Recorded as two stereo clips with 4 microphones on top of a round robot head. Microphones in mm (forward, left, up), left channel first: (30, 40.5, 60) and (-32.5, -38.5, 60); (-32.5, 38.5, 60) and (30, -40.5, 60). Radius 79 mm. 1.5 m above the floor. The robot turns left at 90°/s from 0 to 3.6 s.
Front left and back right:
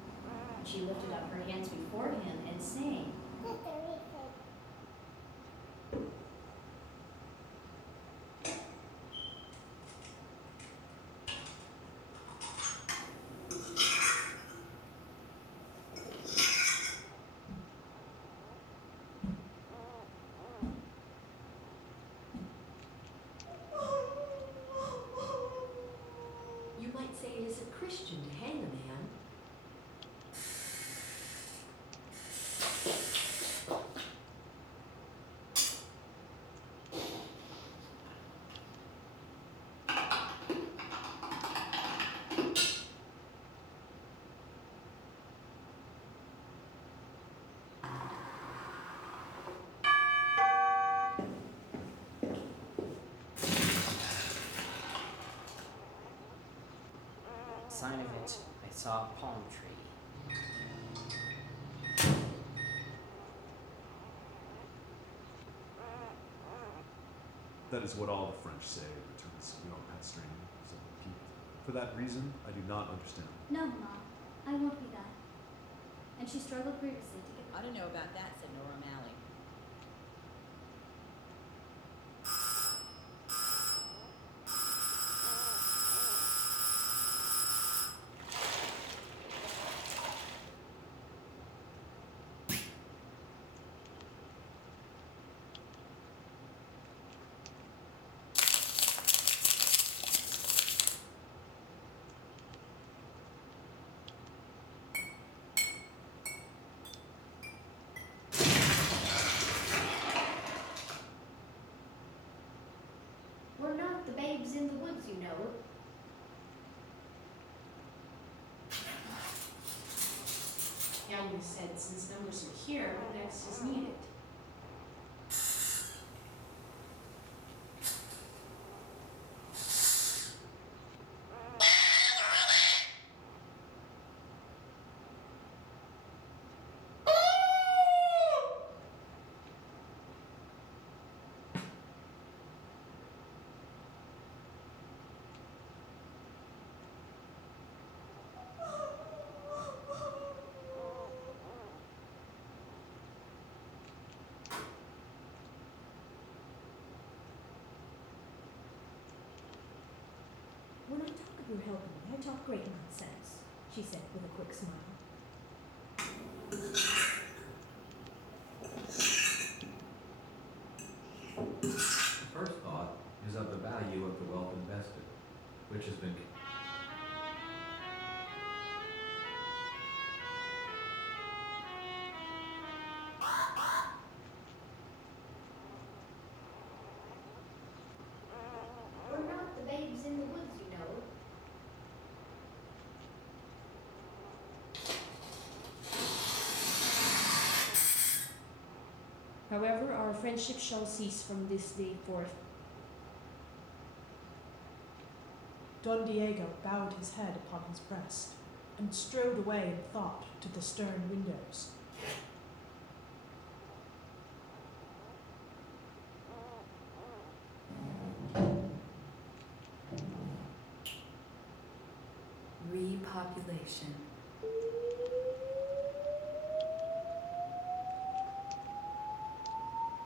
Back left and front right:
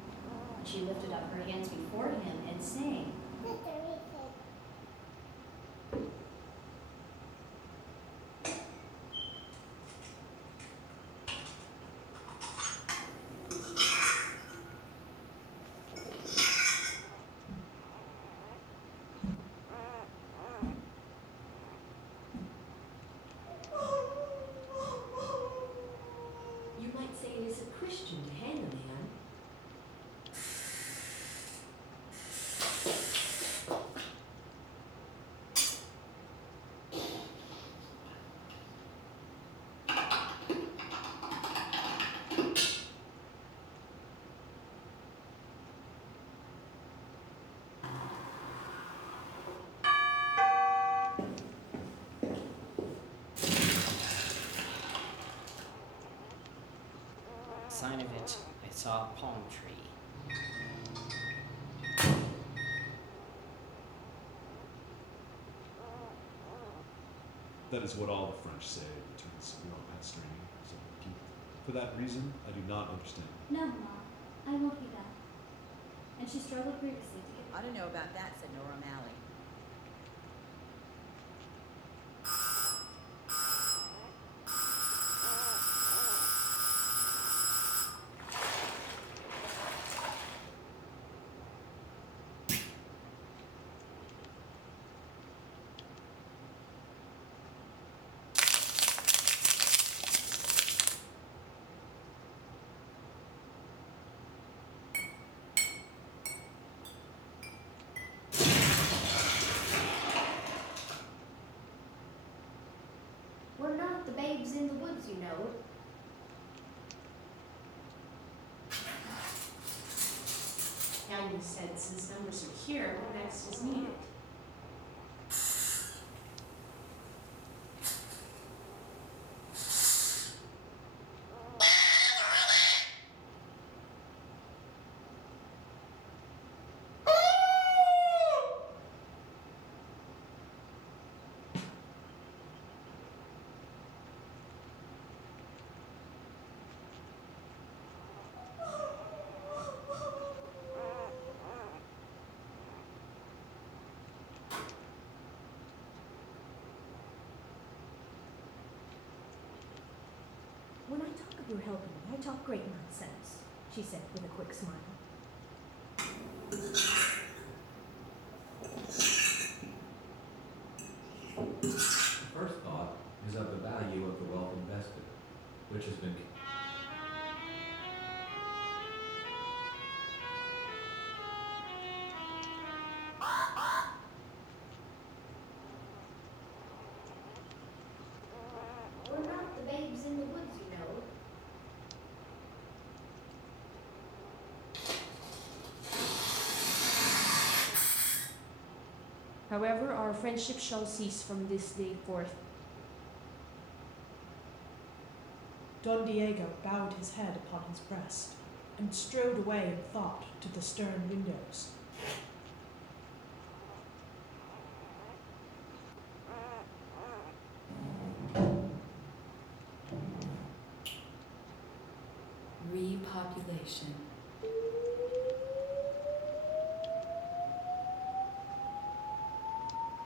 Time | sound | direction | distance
0.6 | a woman speaking | 55° left | 2 m
3.4 | a child speaking | 140° left | 0.5 m
5.9 | a crack | 50° left | 1.8 m
12.9 | cutlery clinking | 45° left | 1.3 m
17.5 | a whoosh | 100° left | 1.8 m
23.5 | crying | 165° right | 1.8 m
26.8 | a woman speaking | 145° left | 1.4 m
30.3 | a squeak | 145° right | 4 m
32.6 | running footsteps | 140° right | 2 m
35.5 | breaking glass | 175° right | 4 m
36.9 | typing on a keyboard | 165° left | 1.8 m
42.5 | dishes clattering | 155° right | 2.5 m
47.8 | a sliding door | 150° left | 0.7 m
49.8 | a doorbell | 105° right | 2 m
51.2 | footsteps | straight behind | 1.5 m
53.4 | crumpling | 20° right | 0.8 m
57.7 | a man speaking | 65° right | 0.8 m
60.1 | a microwave | 150° right | 0.7 m
62.0 | a gunshot | 55° left | 0.5 m
67.7 | a man speaking | 120° left | 0.7 m
73.5 | a woman speaking | 140° left | 0.9 m
77.5 | a woman speaking | 10° left | 0.7 m
82.2 | a doorbell | 130° right | 1.9 m
88.0 | a splash | 160° right | 0.7 m
92.5 | a clunk | 55° right | 0.5 m
98.3 | crumpling | 30° left | 0.5 m
104.9 | a clink | 70° right | 1.1 m
108.3 | crumpling | 150° left | 1.8 m
113.6 | a woman speaking | 115° right | 2 m
118.7 | a zipper | 135° right | 3 m
121.1 | a woman speaking | 115° right | 3 m
125.3 | a hiss | 120° right | 1.2 m
131.6 | a shout | 90° left | 0.6 m
137.1 | a scream | 170° right | 1.6 m
141.6 | a snare drum | 125° left | 0.7 m
148.4 | crying | 170° left | 2.5 m
154.5 | a pop | 165° left | 2.5 m
160.9 | a woman speaking | 45° left | 0.7 m
166.0 | cutlery clinking | 35° right | 0.7 m
172.2 | a man speaking | 160° left | 1.8 m
176.3 | a trumpet | 155° left | 3.5 m
183.2 | an alarm | 50° left | 0.6 m
189.1 | a woman speaking | 175° left | 3.5 m
194.7 | tearing paper | 85° left | 0.9 m
197.7 | a hiss | 50° left | 0.6 m
199.5 | a woman speaking | 35° left | 0.7 m
205.8 | a woman speaking | 100° left | 0.7 m
211.9 | tape being pulled | straight behind | 2.5 m
217.7 | a sliding door | 75° right | 2 m
220.8 | a finger snap | 175° right | 4 m
222.6 | a woman speaking | 165° left | 1.0 m
224.4 | an explosion | 155° left | 0.8 m